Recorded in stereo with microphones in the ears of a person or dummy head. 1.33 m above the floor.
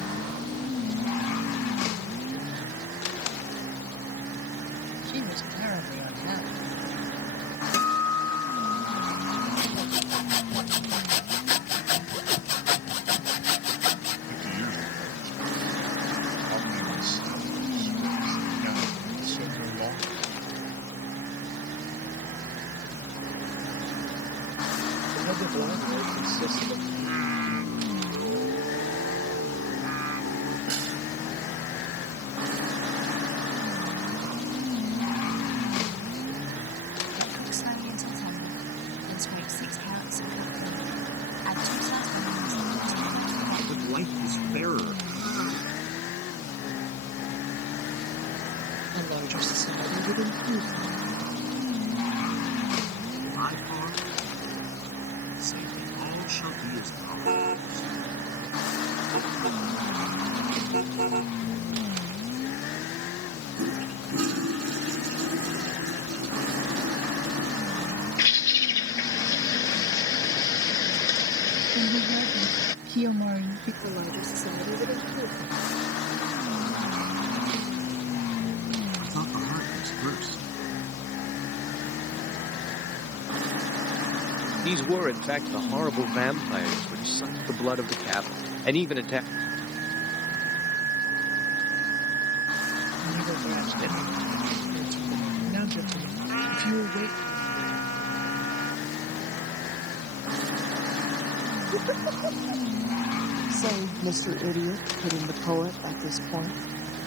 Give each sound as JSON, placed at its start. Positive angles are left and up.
{"t": 5.1, "sound": "a man speaking", "side_deg": -55}
{"t": 7.7, "sound": "a guitar", "side_deg": 15}
{"t": 9.6, "sound": "sawing", "side_deg": 40}
{"t": 14.3, "sound": "a man speaking", "side_deg": -50}
{"t": 25.1, "sound": "a man speaking", "side_deg": -50}
{"t": 27.0, "sound": "singing", "side_deg": -75}
{"t": 30.7, "sound": "a snare drum", "side_deg": -70}
{"t": 37.2, "sound": "a woman speaking", "side_deg": -75}
{"t": 43.7, "sound": "a man speaking", "side_deg": -50}
{"t": 45.1, "sound": "a cough", "side_deg": -70}
{"t": 48.9, "sound": "a woman speaking", "side_deg": -55}
{"t": 53.2, "sound": "a man speaking", "side_deg": -85}
{"t": 57.2, "sound": "a car horn", "side_deg": -50}
{"t": 63.6, "sound": "a toilet flushing", "side_deg": -75}
{"t": 68.2, "sound": "a bird", "side_deg": 20}
{"t": 71.8, "sound": "a woman speaking", "side_deg": -55}
{"t": 73.8, "sound": "a woman speaking", "side_deg": -50}
{"t": 79.0, "sound": "a man speaking", "side_deg": -75}
{"t": 84.6, "sound": "a man speaking", "side_deg": -5}
{"t": 89.3, "sound": "a flute", "side_deg": -80}
{"t": 93.0, "sound": "a woman speaking", "side_deg": -55}
{"t": 96.2, "sound": "a trumpet", "side_deg": -85}
{"t": 101.7, "sound": "a giggle", "side_deg": -20}
{"t": 103.5, "sound": "a woman speaking", "side_deg": -20}